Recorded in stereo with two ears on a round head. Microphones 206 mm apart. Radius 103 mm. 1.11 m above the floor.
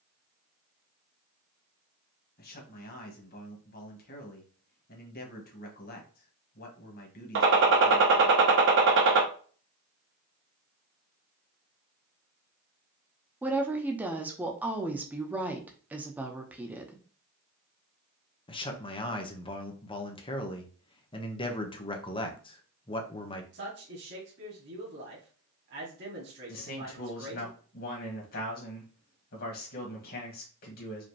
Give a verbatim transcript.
I shut my eyes involuntarily and endeavored to recollect what were my duties for the day. Whatever he does will always be right, Isabel repeated. I shut my eyes involuntarily and endeavored to recollect what were my... Such is Shakespeare's view of life, as demonstrated by his great... The same tools not one in a thousand of our skilled mechanics could do as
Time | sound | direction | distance
2.4 | a man speaking | 40° left (ahead or behind) | 1.5 m
7.3 | a gunshot | 55° right (ahead or behind) | 1.0 m
13.4 | a woman speaking | 5° right (ahead or behind) | 0.8 m
18.5 | a man speaking | 25° left (ahead or behind) | 0.9 m
23.5 | a man speaking | 50° right (ahead or behind) | 1.9 m
26.5 | a man speaking | 50° left (ahead or behind) | 1.6 m